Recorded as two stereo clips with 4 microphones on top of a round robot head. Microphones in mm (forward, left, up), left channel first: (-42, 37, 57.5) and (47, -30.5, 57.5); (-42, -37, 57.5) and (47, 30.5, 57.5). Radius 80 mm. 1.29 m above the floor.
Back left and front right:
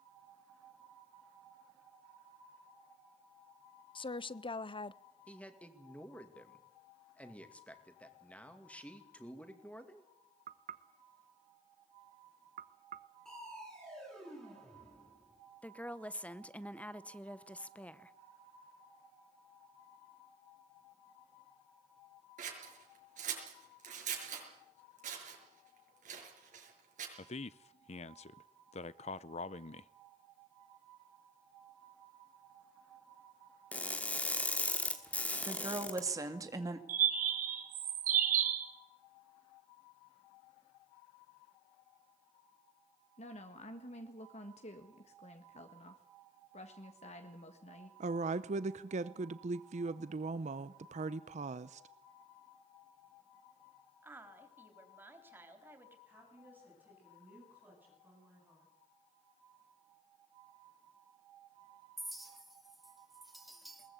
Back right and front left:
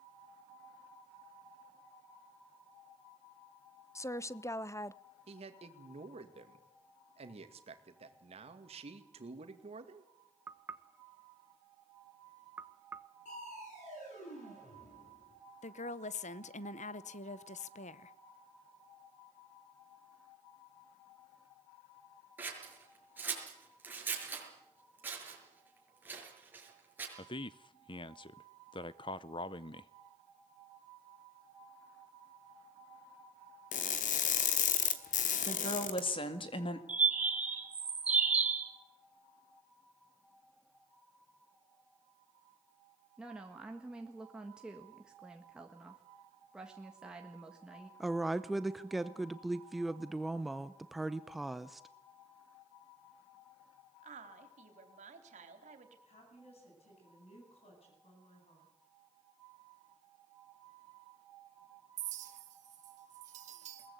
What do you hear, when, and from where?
4.0 s a woman speaking: 160° left, 0.7 m
5.3 s a man speaking: 65° left, 2.5 m
10.5 s knocking: 35° right, 0.8 m
13.2 s crushing: 130° right, 9 m
15.6 s a woman speaking: 140° right, 0.8 m
22.4 s scissors: 35° right, 5.5 m
27.2 s a man speaking: 170° left, 0.6 m
33.7 s crushing: 140° right, 1.3 m
35.5 s a woman speaking: 100° right, 2.0 m
36.9 s a bird: 40° right, 2.5 m
43.2 s a woman speaking: 120° left, 1.7 m
48.0 s a woman speaking: 50° right, 0.8 m
54.0 s a woman speaking: 35° left, 4 m
56.1 s a woman speaking: 110° right, 10 m
62.0 s a clink: 50° left, 2.0 m